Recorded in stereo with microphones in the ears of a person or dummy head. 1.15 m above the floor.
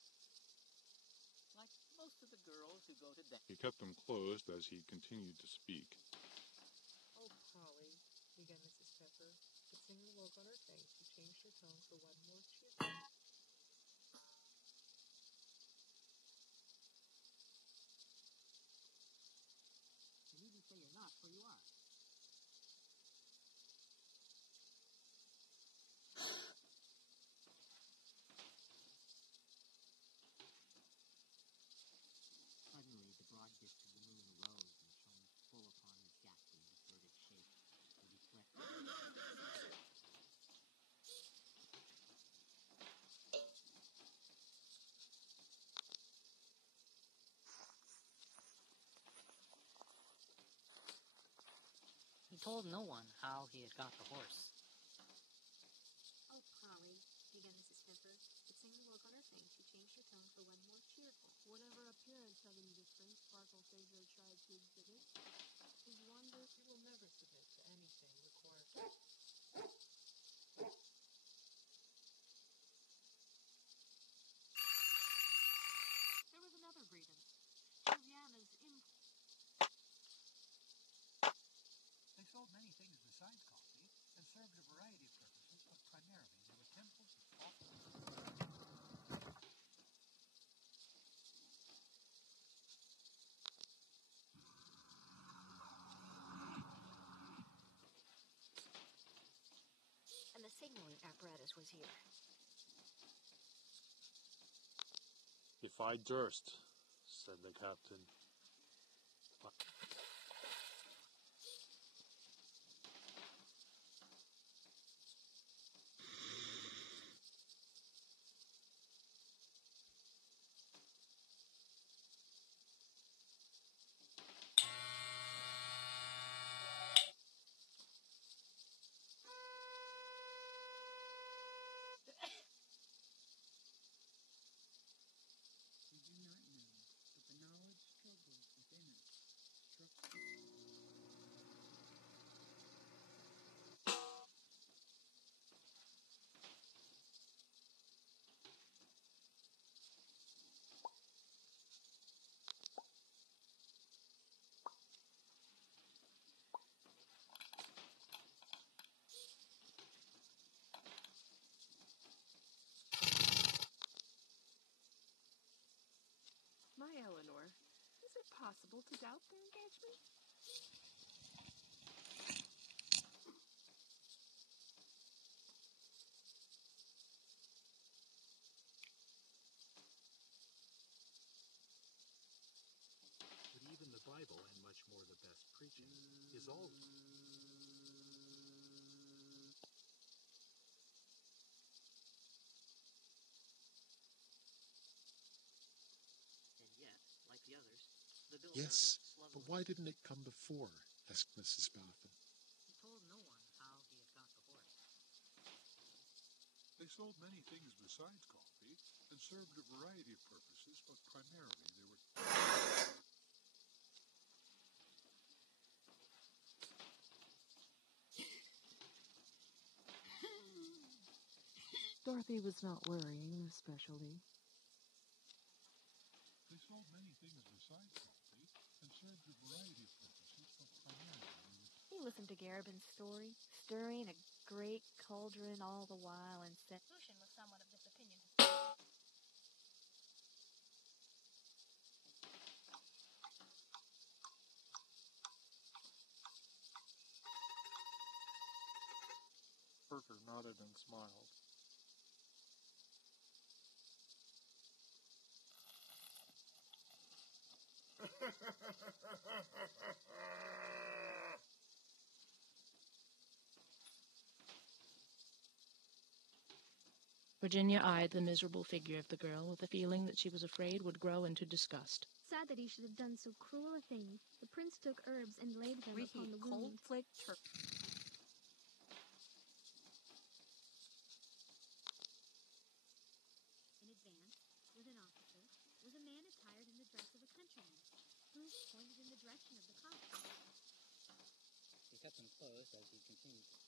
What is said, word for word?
Like most of the girls who go to dance. He kept them closed as he continued to speak. Oh, Polly, began Missus Pepper, but seeing the look on her face, she changed her tone for one more cheerful. You needn't say you're not, for you are. Suddenly, the broad disk of the moon arose and shone full upon his ghastly, distorted shape as he slept. He told no one how he had got the horse. Oh, Polly, began Missus Pepper, but seeing the look on her face, she changed her tone for one more cheerful. Whatever appearance of indifference Barkilphedro tried to exhibit, his wonder he will never submit to anything required. There was another grievance. Juliana's imp... They sold many things besides coffee, and served a variety of purposes, but primarily they were temples of thought. And the signaling apparatus was here. If I durst, said the captain. But we do not know, but the knowledge struggles within us. My Eleanor, is it possible to doubt their engagement? But even the Bible, and much more the best preaching, is all... Yet, like the others, the bill yes, but why didn't it come before? Asked Missus Bellafin. He told no one how he had got the horse. They sold many things besides coffee, and served a variety of purposes, but primarily they were... Dorothy was not worrying, especially. They sold many things besides coffee, and served a variety of purposes, but primarily... He listened to Garabin's story, stirring a great cauldron all the while, and said... Lucian was somewhat of this opinion. Parker nodded and smiled. Virginia eyed the miserable figure of the girl with a feeling that she was afraid would grow into disgust. Sad that he should have done so cruel a thing. The prince took herbs and laid them Reheat upon the wound. Cold flake turkey. In advance, with an officer, was a man attired in the dress of a countryman. Booth pointed in the direction of the coffin. He kept them closed as he continued to speak.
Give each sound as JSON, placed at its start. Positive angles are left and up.
{"t": 1.5, "sound": "a man speaking", "side_deg": 25}
{"t": 3.5, "sound": "a man speaking", "side_deg": 40}
{"t": 7.2, "sound": "a woman speaking", "side_deg": 40}
{"t": 12.8, "sound": "a thud", "side_deg": 0}
{"t": 14.1, "sound": "a snare drum", "side_deg": -75}
{"t": 20.3, "sound": "a man speaking", "side_deg": -30}
{"t": 26.2, "sound": "breathing", "side_deg": 25}
{"t": 32.6, "sound": "a man speaking", "side_deg": 60}
{"t": 38.5, "sound": "a shout", "side_deg": -85}
{"t": 43.3, "sound": "a cowbell", "side_deg": -80}
{"t": 47.5, "sound": "footsteps", "side_deg": -60}
{"t": 52.3, "sound": "a man speaking", "side_deg": -5}
{"t": 56.3, "sound": "a woman speaking", "side_deg": -80}
{"t": 61.5, "sound": "a woman speaking", "side_deg": 5}
{"t": 66.6, "sound": "a woman speaking", "side_deg": -50}
{"t": 68.8, "sound": "a dog barking", "side_deg": -60}
{"t": 74.5, "sound": "a phone ringing", "side_deg": 60}
{"t": 76.3, "sound": "a woman speaking", "side_deg": 0}
{"t": 77.9, "sound": "a clap", "side_deg": 35}
{"t": 82.2, "sound": "a man speaking", "side_deg": 55}
{"t": 87.6, "sound": "a cupboard door", "side_deg": -15}
{"t": 94.3, "sound": "a whoosh", "side_deg": -85}
{"t": 100.3, "sound": "a woman speaking", "side_deg": 0}
{"t": 105.6, "sound": "a man speaking", "side_deg": -25}
{"t": 109.6, "sound": "a splash", "side_deg": -50}
{"t": 116.0, "sound": "snoring", "side_deg": -60}
{"t": 119.9, "sound": "a whoosh", "side_deg": 0}
{"t": 124.6, "sound": "a buzzer", "side_deg": 50}
{"t": 129.2, "sound": "a violin", "side_deg": -15}
{"t": 132.1, "sound": "a sneeze", "side_deg": 0}
{"t": 135.9, "sound": "a woman speaking", "side_deg": -65}
{"t": 140.0, "sound": "a microwave", "side_deg": 60}
{"t": 143.9, "sound": "a snare drum", "side_deg": 80}
{"t": 150.8, "sound": "a pop", "side_deg": 45}
{"t": 157.3, "sound": "crushing", "side_deg": 30}
{"t": 162.9, "sound": "a drill", "side_deg": 45}
{"t": 166.8, "sound": "a woman speaking", "side_deg": 55}
{"t": 170.6, "sound": "tearing paper", "side_deg": -30}
{"t": 173.2, "sound": "a whoosh", "side_deg": 70}
{"t": 178.8, "sound": "a finger snap", "side_deg": -30}
{"t": 183.5, "sound": "a man speaking", "side_deg": 80}
{"t": 185.8, "sound": "singing", "side_deg": -75}
{"t": 189.6, "sound": "a pop", "side_deg": 10}
{"t": 196.6, "sound": "a man speaking", "side_deg": -55}
{"t": 198.5, "sound": "a man speaking", "side_deg": -50}
{"t": 202.7, "sound": "a man speaking", "side_deg": -5}
{"t": 206.8, "sound": "a man speaking", "side_deg": -65}
{"t": 212.2, "sound": "dishes clattering", "side_deg": -55}
{"t": 218.2, "sound": "a gasp", "side_deg": 30}
{"t": 222.1, "sound": "a woman speaking", "side_deg": 20}
{"t": 226.5, "sound": "a man speaking", "side_deg": -60}
{"t": 231.9, "sound": "a woman speaking", "side_deg": -5}
{"t": 236.9, "sound": "a woman speaking", "side_deg": 0}
{"t": 238.4, "sound": "a snare drum", "side_deg": 50}
{"t": 242.7, "sound": "dripping", "side_deg": -75}
{"t": 247.2, "sound": "a violin", "side_deg": 70}
{"t": 249.9, "sound": "a man speaking", "side_deg": 25}
{"t": 255.5, "sound": "chewing", "side_deg": 10}
{"t": 258.0, "sound": "laughter", "side_deg": -10}
{"t": 263.9, "sound": "keys jangling", "side_deg": 70}
{"t": 267.4, "sound": "a woman speaking", "side_deg": -50}
{"t": 272.2, "sound": "a woman speaking", "side_deg": -65}
{"t": 275.9, "sound": "a woman speaking", "side_deg": 50}
{"t": 277.4, "sound": "a drill", "side_deg": 70}
{"t": 283.8, "sound": "a woman speaking", "side_deg": 5}
{"t": 290.1, "sound": "keys jangling", "side_deg": -55}
{"t": 291.9, "sound": "a man speaking", "side_deg": -25}